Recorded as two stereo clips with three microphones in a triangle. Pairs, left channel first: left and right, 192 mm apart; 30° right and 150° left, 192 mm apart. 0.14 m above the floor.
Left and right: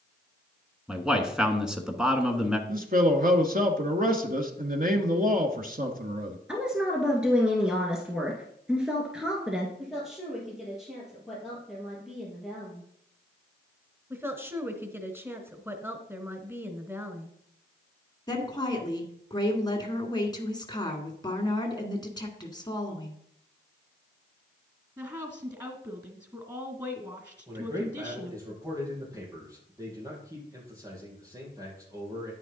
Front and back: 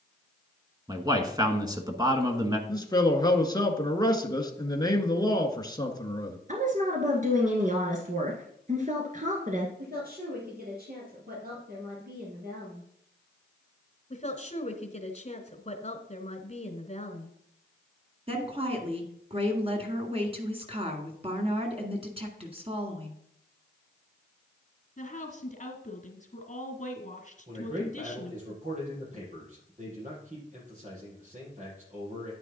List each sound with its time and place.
0.9 s a man speaking: 175° right, 1.2 m
2.7 s a man speaking: 90° right, 1.5 m
6.5 s a woman speaking: 175° right, 1.8 m
9.8 s a woman speaking: straight behind, 3.5 m
14.1 s a woman speaking: 20° right, 1.2 m
18.3 s a woman speaking: 135° left, 1.9 m
25.0 s a woman speaking: 30° right, 1.8 m
27.5 s a man speaking: 160° right, 4.5 m